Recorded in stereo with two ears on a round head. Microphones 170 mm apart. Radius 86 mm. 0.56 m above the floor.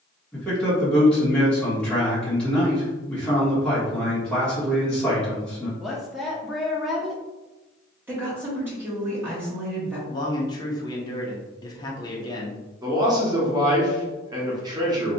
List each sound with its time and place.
0.3 s a man speaking: 5° left (ahead or behind), 1.5 m
5.8 s a woman speaking: centre (ahead or behind), 0.7 m
8.1 s a woman speaking: 10° right (ahead or behind), 1.2 m
10.1 s a man speaking: 20° left (ahead or behind), 0.7 m
12.8 s a man speaking: 20° right (ahead or behind), 0.9 m